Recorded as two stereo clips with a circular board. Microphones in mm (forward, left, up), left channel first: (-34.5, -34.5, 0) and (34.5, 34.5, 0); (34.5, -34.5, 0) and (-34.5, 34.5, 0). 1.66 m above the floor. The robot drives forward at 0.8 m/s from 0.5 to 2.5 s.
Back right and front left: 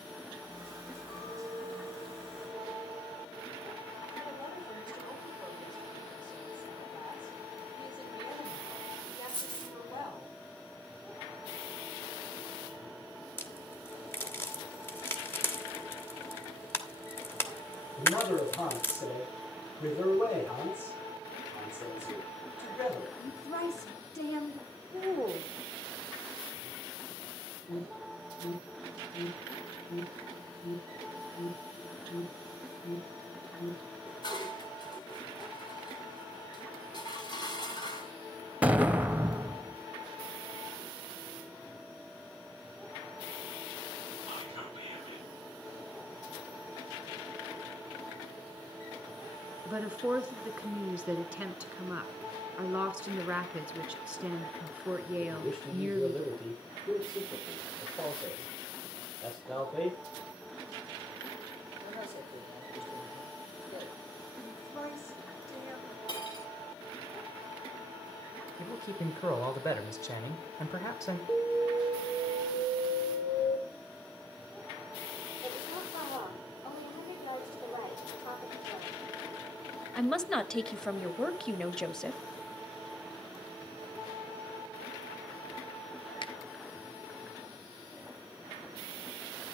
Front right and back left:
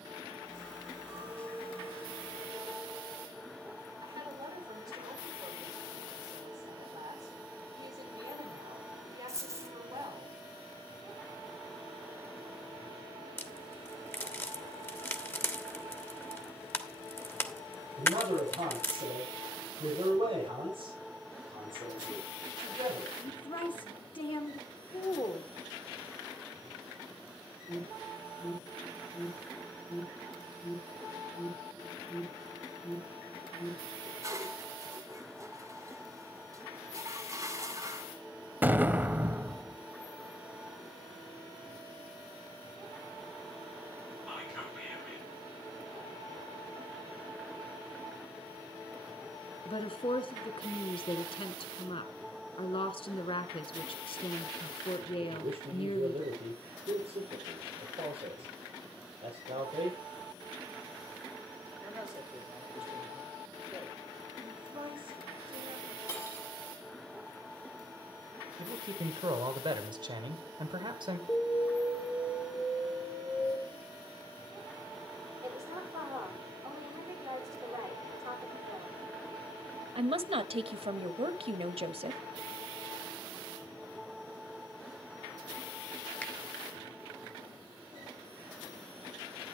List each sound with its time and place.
1.1 s a clink: 160° right, 6 m; by 3.9 s 165° right, 7.5 m
4.0 s a woman speaking: 175° right, 9 m
9.3 s a dropped coin: 170° right, 2.5 m
13.4 s a crack: 90° right, 1.3 m
18.0 s a man speaking: 165° left, 8 m
23.2 s a woman speaking: 75° right, 1.4 m
27.7 s an alarm: 115° right, 4.5 m
34.1 s dishes clattering: 175° right, 1.4 m
38.6 s an explosion: 100° left, 0.6 m
44.3 s whispering: 130° right, 6 m
49.6 s a woman speaking: 30° right, 1.6 m
55.2 s a man speaking: 145° left, 7.5 m
61.8 s a man speaking: 145° right, 5.5 m
64.4 s a woman speaking: 165° left, 5 m
66.1 s cutlery clinking: 105° right, 6.5 m
68.6 s a man speaking: 165° left, 1.3 m
71.3 s an alarm: 95° right, 1.5 m
75.4 s a woman speaking: 165° right, 10 m
80.0 s a woman speaking: 140° left, 0.8 m
86.2 s a finger snap: 115° right, 0.8 m